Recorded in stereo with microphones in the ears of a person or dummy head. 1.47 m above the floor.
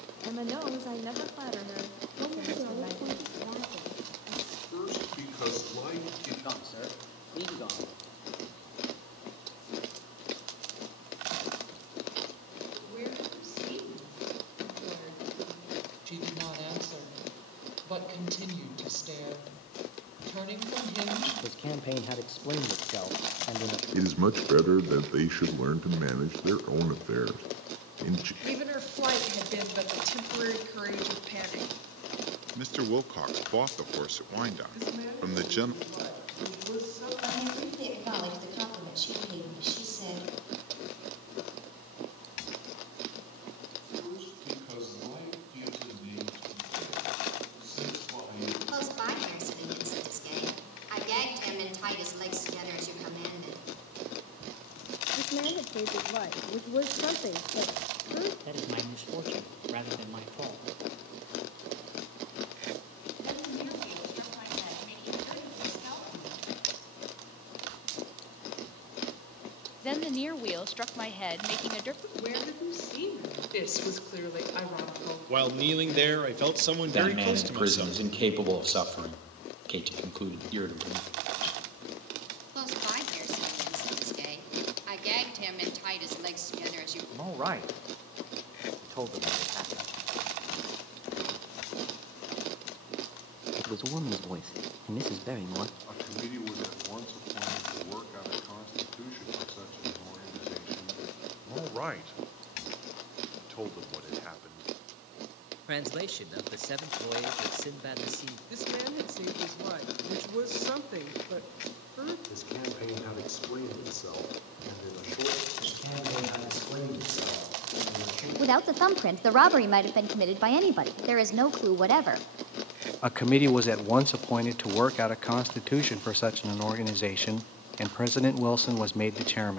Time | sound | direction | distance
0.2 | a woman speaking | 20° right (ahead or behind) | 1.8 m
2.2 | a woman speaking | 55° right (ahead or behind) | 2.5 m
4.7 | a man speaking | 55° left (ahead or behind) | 6 m
6.4 | a man speaking | 25° left (ahead or behind) | 2.5 m
12.7 | a woman speaking | 40° right (ahead or behind) | 6 m
16.1 | a woman speaking | 30° right (ahead or behind) | 5 m
21.4 | a man speaking | 35° left (ahead or behind) | 1.0 m
23.9 | a man speaking | 80° right | 0.8 m
28.4 | a woman speaking | 55° right (ahead or behind) | 3 m
32.5 | a man speaking | 60° right (ahead or behind) | 0.6 m
34.7 | a woman speaking | 70° right (ahead or behind) | 8.5 m
37.2 | a woman speaking | 25° right (ahead or behind) | 9.5 m
44.0 | a man speaking | 35° right (ahead or behind) | 8 m
48.7 | a woman speaking | 75° right (ahead or behind) | 5 m
55.2 | a woman speaking | 45° left (ahead or behind) | 0.8 m
58.5 | a man speaking | 45° right (ahead or behind) | 2 m
63.2 | a woman speaking | 80° left | 8.5 m
66.6 | cutlery clinking | 40° right (ahead or behind) | 0.8 m
69.8 | a woman speaking | 10° left (ahead or behind) | 0.8 m
72.0 | a woman speaking | 55° left (ahead or behind) | 3.5 m
73.5 | a woman speaking | 55° left (ahead or behind) | 4.5 m
75.3 | a man speaking | 45° right (ahead or behind) | 1.5 m
76.9 | a man speaking | 30° right (ahead or behind) | 2 m
82.5 | a woman speaking | 45° right (ahead or behind) | 3 m
87.1 | a man speaking | 15° right (ahead or behind) | 1.6 m
93.6 | a man speaking | 5° right (ahead or behind) | 0.9 m
95.9 | a man speaking | 5° left (ahead or behind) | 3 m
101.4 | a man speaking | 5° right (ahead or behind) | 1.4 m
105.7 | a man speaking | 65° right (ahead or behind) | 1.1 m
108.5 | a woman speaking | 70° right (ahead or behind) | 1.3 m
112.3 | a man speaking | 70° left (ahead or behind) | 5 m
115.6 | a man speaking | 80° right | 9.5 m
118.4 | a woman speaking | 80° right | 0.6 m
123.0 | a man speaking | 5° left (ahead or behind) | 0.6 m